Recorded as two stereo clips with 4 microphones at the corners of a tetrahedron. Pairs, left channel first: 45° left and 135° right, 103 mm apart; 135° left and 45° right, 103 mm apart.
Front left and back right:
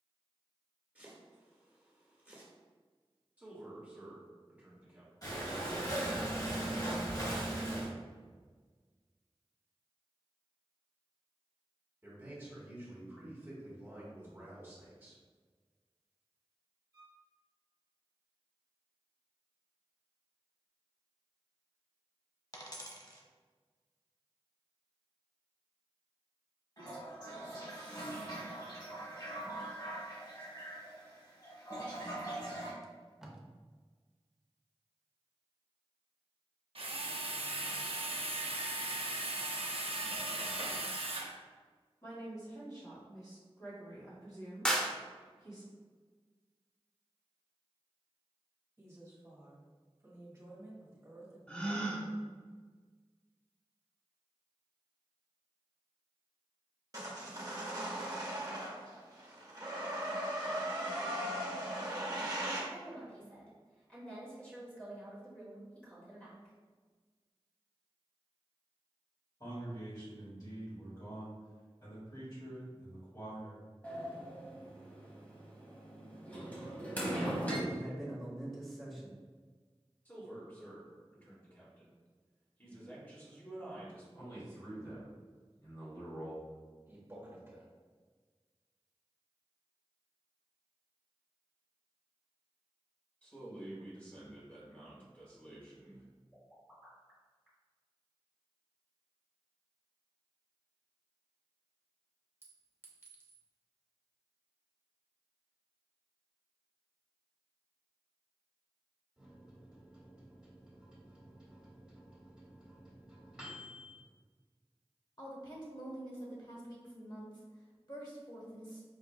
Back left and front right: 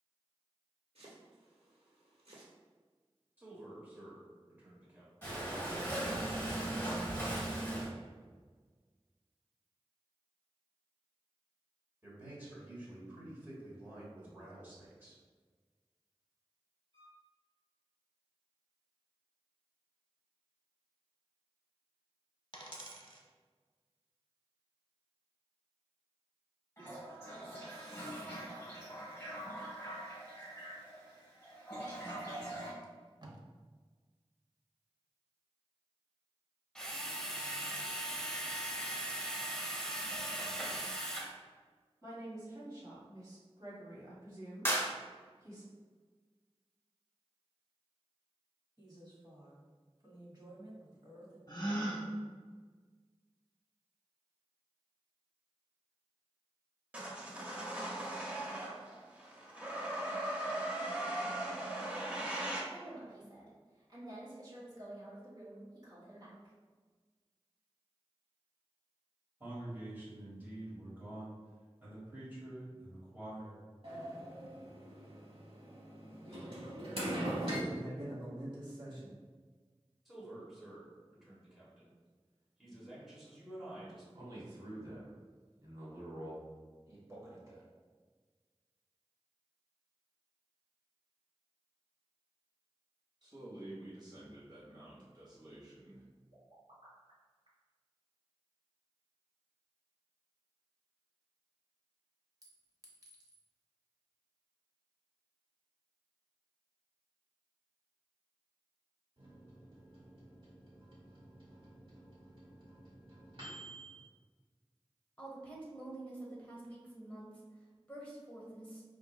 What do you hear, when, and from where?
0.9 s chopping: 60° right, 1.4 m
3.4 s a man speaking: 85° right, 1.1 m
5.2 s breathing: 75° left, 1.3 m
12.0 s a man speaking: 90° right, 1.5 m
16.9 s a violin: 75° right, 1.4 m
22.5 s a dropped coin: 95° left, 0.7 m
26.8 s a toilet flushing: 75° left, 1.3 m
32.8 s tape being pulled: 50° right, 0.5 m
36.8 s a drill: 145° right, 0.5 m
42.0 s a woman speaking: straight ahead, 1.8 m
44.6 s a clap: 115° left, 0.6 m
48.8 s a woman speaking: 75° right, 1.6 m
51.5 s a gasp: 115° left, 0.8 m
56.9 s sawing: 115° right, 0.8 m
62.7 s a woman speaking: 25° right, 1.4 m
69.4 s a man speaking: 20° left, 1.8 m
73.8 s a sliding door: 30° right, 1.2 m
77.7 s a man speaking: 40° right, 1.3 m
80.0 s a man speaking: 40° left, 1.1 m
84.2 s a man speaking: straight ahead, 1.8 m
86.9 s a man speaking: 80° right, 1.4 m
93.2 s a man speaking: 25° right, 1.3 m
96.3 s a pop: 40° right, 1.5 m
102.4 s a clink: 75° right, 0.6 m
109.2 s a microwave: 55° right, 1.5 m
115.2 s a woman speaking: 65° left, 1.2 m